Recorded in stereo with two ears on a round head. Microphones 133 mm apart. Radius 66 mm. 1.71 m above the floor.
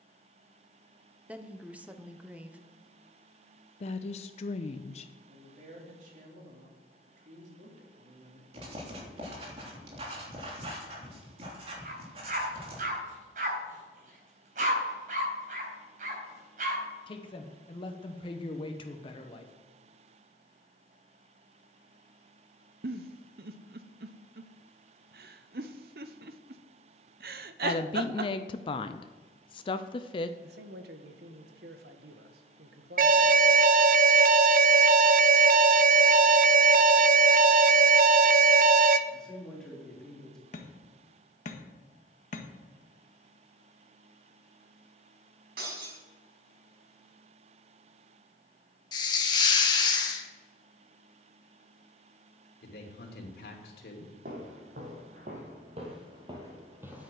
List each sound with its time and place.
1.3 s a woman speaking: 10° right (ahead or behind), 1.1 m
3.8 s a woman speaking: 45° left (ahead or behind), 0.7 m
5.3 s a woman speaking: 55° right (ahead or behind), 3.5 m
8.5 s writing: 40° right (ahead or behind), 3 m
11.8 s a dog barking: 60° right (ahead or behind), 4.5 m
17.1 s a man speaking: 35° left (ahead or behind), 1.1 m
22.8 s a giggle: 70° right (ahead or behind), 0.8 m
27.6 s a woman speaking: 35° left (ahead or behind), 0.6 m
30.4 s a man speaking: 75° right (ahead or behind), 1.5 m
33.0 s an alarm: 60° right (ahead or behind), 0.7 m
39.1 s a man speaking: 5° left (ahead or behind), 3 m
40.5 s hammering: 50° left (ahead or behind), 1.6 m
45.6 s breaking glass: 75° right (ahead or behind), 5.5 m
48.9 s a hiss: 30° left (ahead or behind), 1.8 m
52.6 s a man speaking: 70° left (ahead or behind), 2.5 m
54.2 s footsteps: 60° right (ahead or behind), 3.5 m; by 57.1 s 10° right (ahead or behind), 2.5 m